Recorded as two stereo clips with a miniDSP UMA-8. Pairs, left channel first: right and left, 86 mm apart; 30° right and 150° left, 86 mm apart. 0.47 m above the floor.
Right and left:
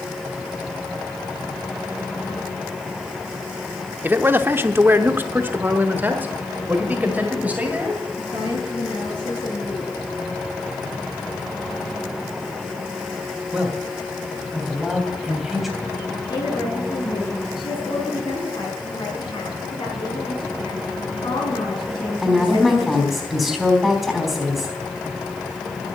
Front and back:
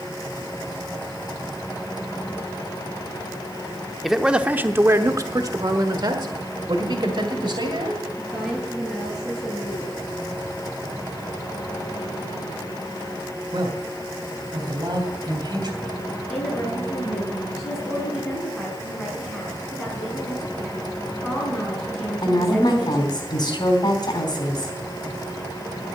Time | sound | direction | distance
4.0 | a man speaking | 65° left | 0.8 m
8.2 | a woman speaking | 125° right | 10 m
13.5 | a man speaking | straight behind | 3.5 m
16.3 | a woman speaking | 115° right | 5 m
22.2 | a woman speaking | 5° right | 3 m